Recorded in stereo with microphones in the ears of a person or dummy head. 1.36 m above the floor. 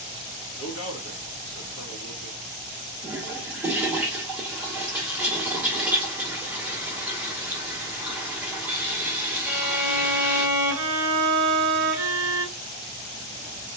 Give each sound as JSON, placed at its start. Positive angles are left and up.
{"t": 0.6, "sound": "a man speaking", "side_deg": 50, "distance_m": 2.0}
{"t": 3.0, "sound": "a toilet flushing", "side_deg": -5, "distance_m": 1.3}
{"t": 9.5, "sound": "a violin", "side_deg": -10, "distance_m": 1.7}